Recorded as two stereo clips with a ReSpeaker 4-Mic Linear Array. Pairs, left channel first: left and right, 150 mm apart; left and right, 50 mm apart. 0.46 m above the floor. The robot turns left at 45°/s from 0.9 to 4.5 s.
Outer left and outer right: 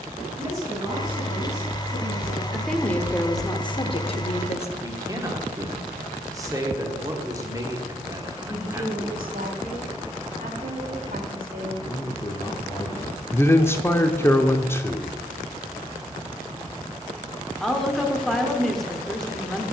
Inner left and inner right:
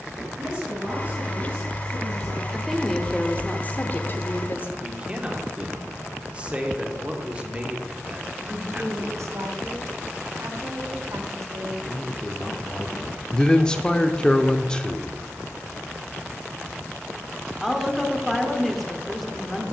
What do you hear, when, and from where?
0.4 s a woman speaking: 20° right, 4 m; by 2.4 s 90° right, 4 m
2.5 s a woman speaking: 175° right, 1.0 m; by 4.7 s 95° left, 1.0 m
4.8 s a man speaking: 20° right (ahead or behind), 1.4 m
8.4 s a woman speaking: 70° right (ahead or behind), 2.5 m
11.9 s a man speaking: 30° left (ahead or behind), 1.0 m
13.3 s a man speaking: 15° left (ahead or behind), 0.7 m
17.6 s a woman speaking: centre (ahead or behind), 1.2 m